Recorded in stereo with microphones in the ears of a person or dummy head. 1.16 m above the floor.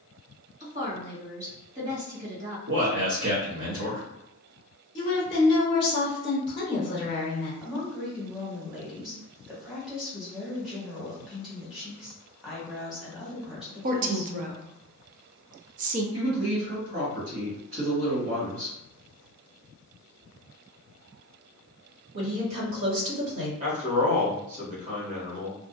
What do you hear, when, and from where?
0.6 s a woman speaking: 45° right (ahead or behind), 1.6 m
2.7 s a man speaking: 60° right (ahead or behind), 0.8 m
5.0 s a woman speaking: 25° left (ahead or behind), 0.7 m
7.6 s a woman speaking: centre (ahead or behind), 1.1 m
13.8 s a woman speaking: 45° right (ahead or behind), 0.5 m
16.1 s a woman speaking: 60° right (ahead or behind), 1.4 m
22.1 s a woman speaking: 80° right, 1.7 m
23.6 s a man speaking: 40° right (ahead or behind), 1.3 m